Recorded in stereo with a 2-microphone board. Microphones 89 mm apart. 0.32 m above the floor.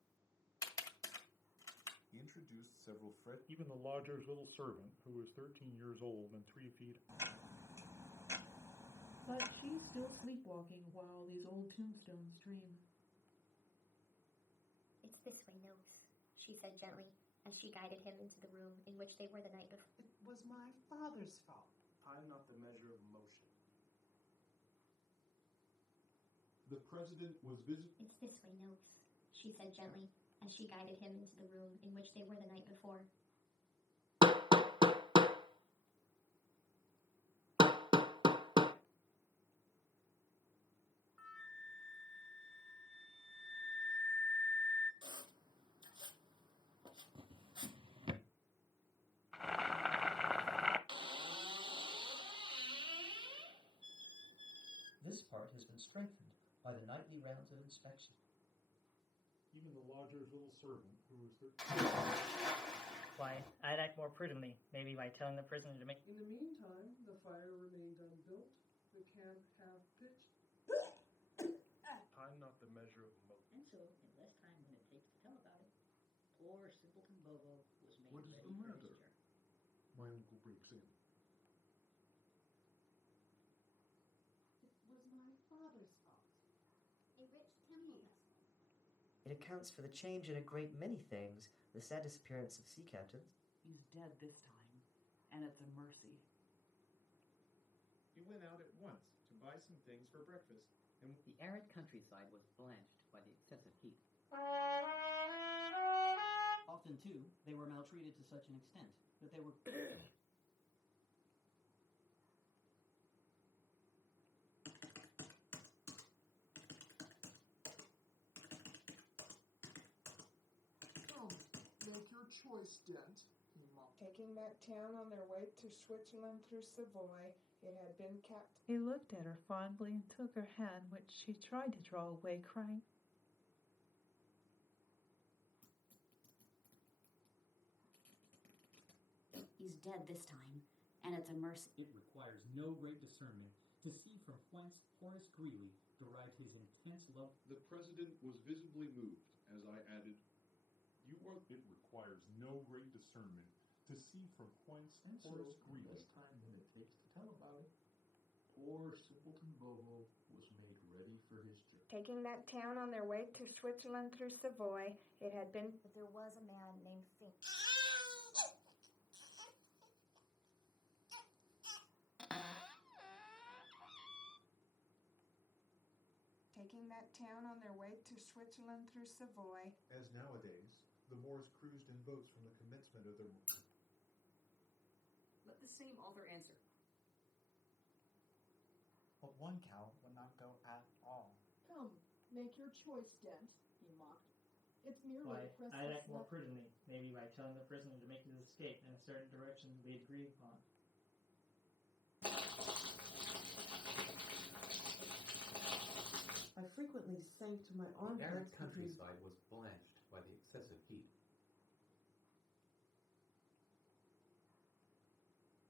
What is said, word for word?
He introduced several Fred... Even the lodger's little servant, who was thirteen years old and three feet... But she's still sleepwalking while these old tombstones dream. It's this way, Nose, she said gently, as she guided him into the room in which they were the night before. It was my father's fault. I'm not the measure of emotion. The president was busy. It's this way, Nose, she said gently, as she guided him into the room in which they were the night before. This part has been strengthened by the nightly rounds of inspection. Even the lodger's little servant, who was thirteen. Why, I'd act more prudently, maybe by telling the prisoner to make... In the meantime, the fire remained unbuilt. The camp half pitched. I'm not the measure of emotion. And so, in less time than it takes to tell about it, poor simpleton Bobo was made what ready is the for matter? His turn. My uncle breaks in. Was my father's fault. A rich temple vessel. It accounts for the change in a great many things. The sad disappearance of sea captains. He's dead this time, and it's a mercy. He went out at once to buy some things for breakfast, and the arid countryside was blanched by the excessive heat. Often, too, they were maltreated to such an extent that they were... Make your choice, Dent. Taking that town on their way to Switzerland through Savoy, it had been kept. He looked at her fondly and took her hand, which she tried to draw away, crying, He's dead this time, and it's a mercy. It requires no great discernment to see from whence Horace Greeley derived his intense love. The president was visibly moved, as I added, You are, it requires no great discernment to see from whence and Horace so, Greeley. Less time than it takes to tell about it. Poor simpleton Bobo was made ready for his journey. Taking that town on their way to Switzerland through Savoy, it had been... But there was a man named Fink. Taking that town on their way to Switzerland through Savoy. As nowadays, the Moors cruised in boats from the commencement of their... Let the same author answer. But one cow would not go at all. Come, make your choice, Dent, he mocked. It's merely Why, a press. I'd act more prudently, maybe by telling the prisoner to make his escape in a certain direction we agreed upon. I frequently sank to my armpits. The arid countryside was blanched by the excessive heat.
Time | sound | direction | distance
0.6 | typing on a keyboard | 35° left (ahead or behind) | 1.8 m
2.1 | a man speaking | 35° left (ahead or behind) | 1.2 m
3.5 | a man speaking | 20° right (ahead or behind) | 1.2 m
7.1 | ticking | 30° right (ahead or behind) | 0.5 m
9.3 | a woman speaking | 20° left (ahead or behind) | 1.9 m
15.0 | a woman speaking | 20° right (ahead or behind) | 1.8 m
20.0 | a woman speaking | 35° left (ahead or behind) | 2.0 m
22.0 | a man speaking | 35° right (ahead or behind) | 3 m
26.7 | a man speaking | 25° right (ahead or behind) | 3 m
28.0 | a woman speaking | 15° left (ahead or behind) | 2.5 m
34.2 | hammering | 70° right (ahead or behind) | 0.7 m
41.2 | a flute | 5° left (ahead or behind) | 2.0 m
45.0 | a squeak | 55° right (ahead or behind) | 1.2 m
47.1 | a drawer | 70° right (ahead or behind) | 0.5 m
49.3 | boiling | 5° right (ahead or behind) | 0.6 m
50.9 | a squeak | 65° right (ahead or behind) | 0.5 m
55.0 | a man speaking | 65° right (ahead or behind) | 4.5 m
59.5 | a man speaking | 40° left (ahead or behind) | 6 m
61.6 | a splash | centre (ahead or behind) | 8 m
63.2 | a man speaking | 15° left (ahead or behind) | 1.1 m
66.0 | a woman speaking | 45° left (ahead or behind) | 5 m
70.7 | a shout | 30° left (ahead or behind) | 1.6 m
72.1 | a man speaking | 15° left (ahead or behind) | 1.7 m
73.5 | a man speaking | 10° right (ahead or behind) | 5.5 m
78.1 | a man speaking | 15° right (ahead or behind) | 3 m
84.6 | a woman speaking | 50° left (ahead or behind) | 3 m
87.2 | a woman speaking | 35° left (ahead or behind) | 4.5 m
89.2 | a man speaking | 5° right (ahead or behind) | 1.4 m
93.6 | a woman speaking | 20° left (ahead or behind) | 2.5 m
98.2 | a man speaking | 10° right (ahead or behind) | 4.5 m
101.3 | a man speaking | 20° left (ahead or behind) | 1.7 m
104.3 | a trumpet | 45° left (ahead or behind) | 5.5 m
106.7 | a man speaking | 5° left (ahead or behind) | 7.5 m
109.7 | a cough | 20° right (ahead or behind) | 1.2 m
114.7 | typing on a keyboard | 30° left (ahead or behind) | 2.5 m
121.0 | a woman speaking | 45° right (ahead or behind) | 3 m
124.0 | a woman speaking | 5° left (ahead or behind) | 7.5 m
128.7 | a woman speaking | 10° left (ahead or behind) | 0.9 m
135.6 | tearing paper | 15° left (ahead or behind) | 7 m
139.6 | a woman speaking | centre (ahead or behind) | 3 m
141.8 | a man speaking | 70° right (ahead or behind) | 4 m
147.4 | a man speaking | 10° right (ahead or behind) | 5.5 m
151.5 | a man speaking | 50° left (ahead or behind) | 1.3 m
155.0 | a man speaking | 55° right (ahead or behind) | 2 m
161.9 | a woman speaking | 15° right (ahead or behind) | 1.2 m
165.8 | a woman speaking | 30° left (ahead or behind) | 1.4 m
167.4 | a baby crying | 55° right (ahead or behind) | 1.5 m
172.2 | a cupboard door | 10° left (ahead or behind) | 0.6 m
176.5 | a woman speaking | 5° left (ahead or behind) | 2 m
179.9 | a man speaking | 40° left (ahead or behind) | 4.5 m
183.5 | scissors | 15° right (ahead or behind) | 2 m
185.4 | a man speaking | 25° right (ahead or behind) | 3 m
189.2 | a man speaking | 45° left (ahead or behind) | 2 m
191.6 | a woman speaking | 5° left (ahead or behind) | 7 m
195.2 | a man speaking | 20° right (ahead or behind) | 4.5 m
202.2 | crumpling | 20° right (ahead or behind) | 5 m
206.6 | a woman speaking | 45° right (ahead or behind) | 1.7 m
208.0 | a man speaking | 40° left (ahead or behind) | 5 m